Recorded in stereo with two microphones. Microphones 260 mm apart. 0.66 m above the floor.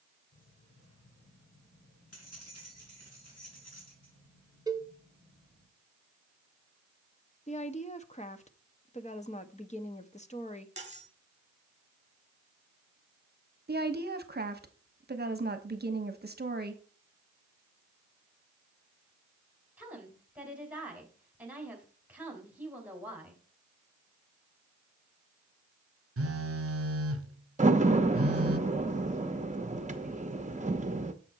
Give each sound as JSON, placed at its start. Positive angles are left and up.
{"t": 0.3, "sound": "keys jangling", "side_deg": 50, "distance_m": 2.0}
{"t": 4.7, "sound": "a cowbell", "side_deg": -15, "distance_m": 0.6}
{"t": 7.5, "sound": "a woman speaking", "side_deg": 25, "distance_m": 0.7}
{"t": 10.8, "sound": "cutlery clinking", "side_deg": -25, "distance_m": 1.3}
{"t": 13.7, "sound": "a woman speaking", "side_deg": -40, "distance_m": 1.0}
{"t": 19.8, "sound": "a woman speaking", "side_deg": -5, "distance_m": 2.5}
{"t": 26.2, "sound": "a phone buzzing", "side_deg": -60, "distance_m": 0.8}
{"t": 27.6, "sound": "a door slam", "side_deg": -30, "distance_m": 0.8}